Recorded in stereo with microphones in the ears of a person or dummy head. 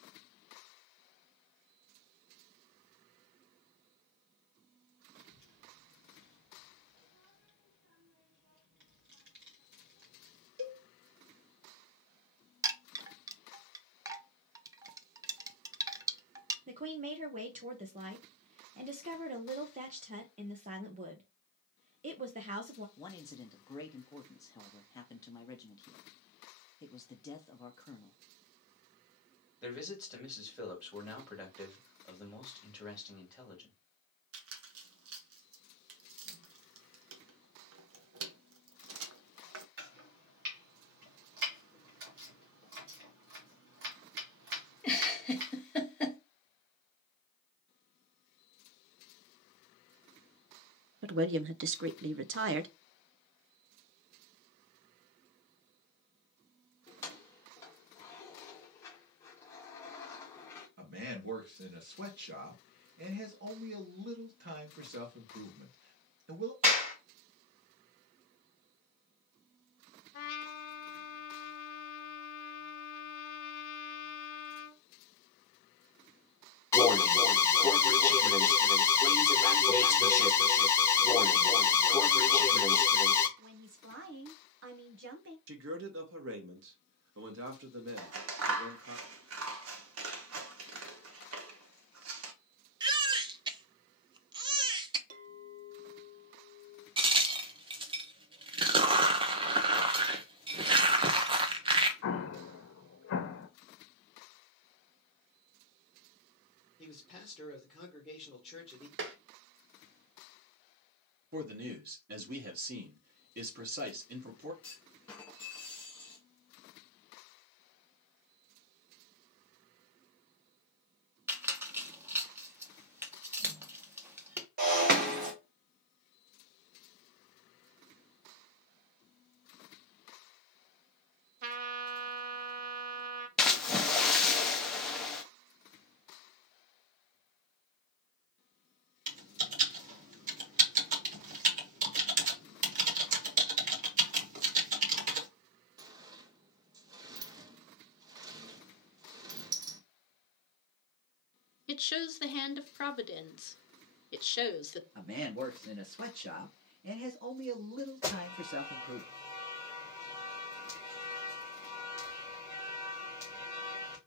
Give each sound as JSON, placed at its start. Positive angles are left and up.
{"t": 5.1, "sound": "a child speaking", "side_deg": -60, "distance_m": 1.8}
{"t": 10.6, "sound": "a cowbell", "side_deg": -75, "distance_m": 1.6}
{"t": 12.6, "sound": "a chime", "side_deg": -20, "distance_m": 0.6}
{"t": 16.7, "sound": "a woman speaking", "side_deg": -35, "distance_m": 1.2}
{"t": 23.0, "sound": "a man speaking", "side_deg": 20, "distance_m": 0.7}
{"t": 29.6, "sound": "a man speaking", "side_deg": 0, "distance_m": 2.5}
{"t": 34.3, "sound": "a squeak", "side_deg": -70, "distance_m": 0.9}
{"t": 39.8, "sound": "chopping", "side_deg": -55, "distance_m": 2.0}
{"t": 44.8, "sound": "a giggle", "side_deg": 10, "distance_m": 1.2}
{"t": 51.0, "sound": "a woman speaking", "side_deg": -60, "distance_m": 0.5}
{"t": 56.9, "sound": "keys jangling", "side_deg": 15, "distance_m": 1.1}
{"t": 60.8, "sound": "a man speaking", "side_deg": -55, "distance_m": 1.9}
{"t": 66.6, "sound": "a clap", "side_deg": -40, "distance_m": 3.0}
{"t": 70.1, "sound": "a trumpet", "side_deg": 50, "distance_m": 1.0}
{"t": 76.7, "sound": "an alarm", "side_deg": 15, "distance_m": 0.9}
{"t": 83.4, "sound": "a woman speaking", "side_deg": -60, "distance_m": 1.1}
{"t": 85.5, "sound": "a man speaking", "side_deg": -70, "distance_m": 1.5}
{"t": 88.0, "sound": "scissors", "side_deg": -80, "distance_m": 0.9}
{"t": 92.8, "sound": "a baby crying", "side_deg": -25, "distance_m": 0.7}
{"t": 95.1, "sound": "a clink", "side_deg": -45, "distance_m": 1.1}
{"t": 97.0, "sound": "a crack", "side_deg": -25, "distance_m": 0.6}
{"t": 102.0, "sound": "an explosion", "side_deg": 65, "distance_m": 1.0}
{"t": 106.8, "sound": "a man speaking", "side_deg": 0, "distance_m": 1.7}
{"t": 109.0, "sound": "tapping", "side_deg": -60, "distance_m": 0.9}
{"t": 111.3, "sound": "a man speaking", "side_deg": -55, "distance_m": 1.2}
{"t": 114.6, "sound": "a clunk", "side_deg": 15, "distance_m": 2.0}
{"t": 121.3, "sound": "a squeak", "side_deg": -15, "distance_m": 0.7}
{"t": 124.6, "sound": "breaking glass", "side_deg": -50, "distance_m": 1.5}
{"t": 131.4, "sound": "a trumpet", "side_deg": -45, "distance_m": 0.7}
{"t": 133.4, "sound": "a splash", "side_deg": 5, "distance_m": 0.7}
{"t": 139.1, "sound": "typing on a keyboard", "side_deg": -45, "distance_m": 1.4}
{"t": 145.8, "sound": "a sliding door", "side_deg": -20, "distance_m": 0.6}
{"t": 151.7, "sound": "a woman speaking", "side_deg": 50, "distance_m": 1.0}
{"t": 154.9, "sound": "a man speaking", "side_deg": -65, "distance_m": 1.1}
{"t": 158.0, "sound": "an alarm", "side_deg": -10, "distance_m": 2.5}